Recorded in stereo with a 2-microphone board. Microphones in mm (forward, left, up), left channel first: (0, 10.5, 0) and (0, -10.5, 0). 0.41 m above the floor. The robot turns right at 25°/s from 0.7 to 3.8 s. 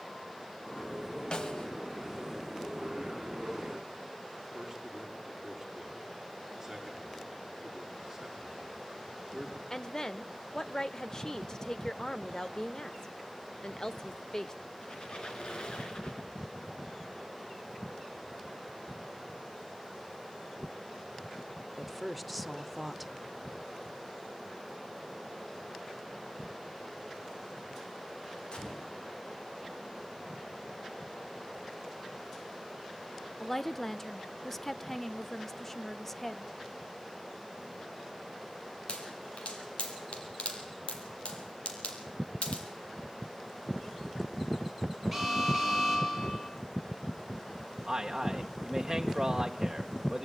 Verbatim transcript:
And then, what right had she to take your arm without being asked? And Elsie's face. But first, Saul thought. A lighted lantern was kept hanging over Mister Shimerda's head. Aye, aye. You may hang for all I care.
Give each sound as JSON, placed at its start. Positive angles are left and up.
{"t": 1.3, "sound": "a snare drum", "side_deg": 55, "distance_m": 2.5}
{"t": 4.5, "sound": "a man speaking", "side_deg": -10, "distance_m": 8.0}
{"t": 9.7, "sound": "a woman speaking", "side_deg": 35, "distance_m": 1.0}
{"t": 14.8, "sound": "a squeak", "side_deg": 60, "distance_m": 4.0}
{"t": 21.8, "sound": "a woman speaking", "side_deg": 0, "distance_m": 1.0}
{"t": 28.5, "sound": "a gunshot", "side_deg": 55, "distance_m": 3.5}
{"t": 33.4, "sound": "a woman speaking", "side_deg": 15, "distance_m": 0.8}
{"t": 38.9, "sound": "a pop", "side_deg": 90, "distance_m": 4.5}
{"t": 45.1, "sound": "an alarm", "side_deg": 5, "distance_m": 6.5}
{"t": 47.9, "sound": "a man speaking", "side_deg": -20, "distance_m": 1.6}